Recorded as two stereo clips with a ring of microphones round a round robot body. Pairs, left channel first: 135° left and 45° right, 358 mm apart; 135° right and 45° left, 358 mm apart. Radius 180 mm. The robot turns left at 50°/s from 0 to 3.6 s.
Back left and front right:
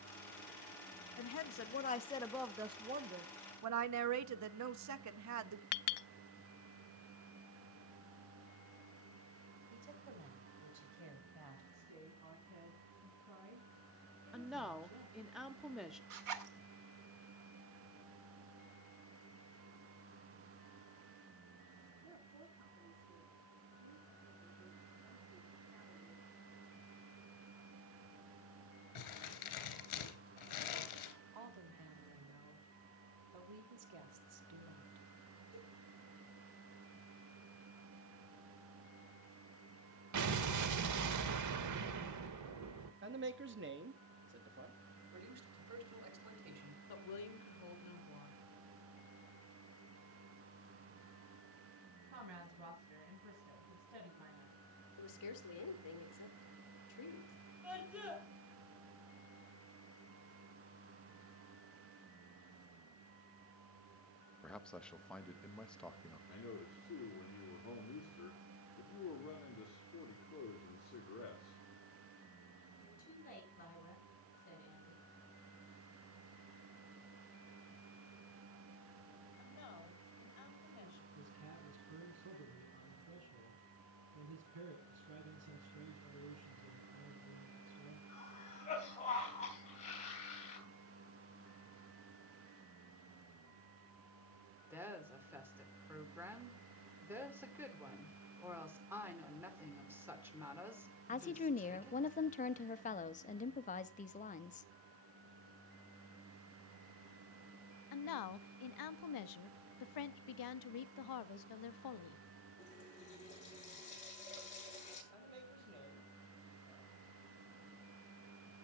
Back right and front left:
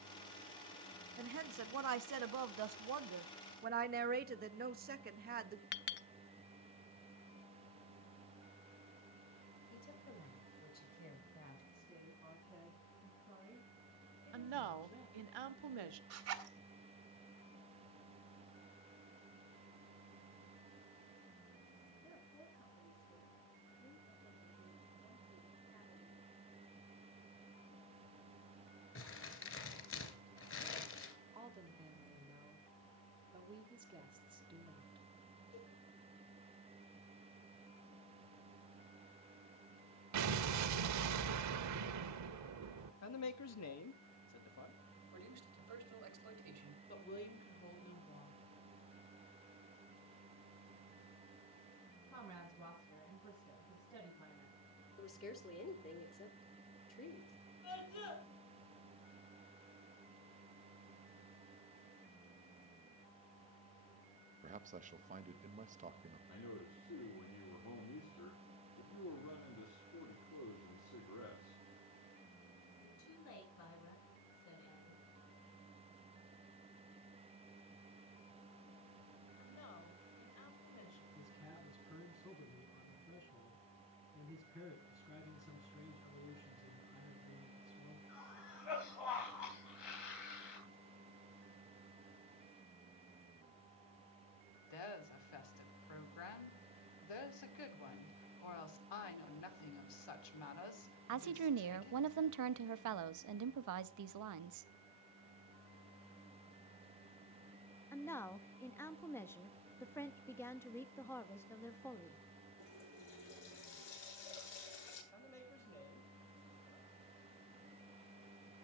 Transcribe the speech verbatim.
And hence at what I said above dost wonder, when I narrated that no second had the... He took the lamp, which he carried about him. Stayed my head and pray. And now, in ample measure... We, his guests, do not. And the maker's name, said Defarge. Reduced to personal exploitation, but William could hold no more. Comrades Roster and Bristow had studied my men. There was scarcely anything except trees. That's it! Perhaps I shall find it in my stocking. I noticed, too, when you were home Easter, that you were running to sporty clothes and cigarettes. Too late, Lyra, said Abby. And now, in ample measure... His cat was purring soberly upon the threshold, and his parrot was striving some strange emotions in the iron ring of its throat. There's a festive program. There's a good one, or else I know nothing of such matters. As he drew near, one of them turned to her fellows and improvised these lines. And now, in ample measure, the French began to reap the harvest of their folly. And the maker's name?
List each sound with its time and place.
1.2 s a woman speaking: 105° left, 0.8 m; by 5.6 s 15° right, 0.8 m
5.7 s a clink: 160° left, 0.6 m
9.7 s a woman speaking: 70° right, 4 m
11.7 s a woman speaking: 35° right, 6.5 m
14.3 s a woman speaking: 45° left, 1.2 m
16.1 s a zipper: 5° right, 2 m
22.0 s a woman speaking: 55° right, 8.5 m
28.9 s crumpling: 170° left, 3 m
31.3 s a woman speaking: 30° right, 2 m
35.5 s a cowbell: 160° right, 7 m
40.1 s an explosion: straight ahead, 1.1 m
43.0 s a man speaking: 100° right, 1.5 m
45.1 s a man speaking: straight ahead, 4.5 m
46.9 s a woman speaking: 160° left, 2.5 m
52.1 s a woman speaking: 55° right, 7.5 m
55.0 s a woman speaking: 170° left, 2.5 m
57.6 s a scream: 130° right, 8 m
64.4 s a man speaking: 50° left, 0.8 m
66.3 s a man speaking: 175° right, 2.5 m
72.8 s a woman speaking: 155° right, 9.5 m
79.4 s a woman speaking: 175° left, 5 m
81.2 s a man speaking: 45° right, 9.5 m
88.1 s a cough: 155° right, 4.5 m
94.7 s a woman speaking: 130° right, 2.5 m
101.1 s a woman speaking: 70° left, 0.7 m
107.9 s a woman speaking: 140° left, 0.9 m
112.6 s a running tap: 155° right, 9.5 m
115.1 s a man speaking: 50° right, 9.5 m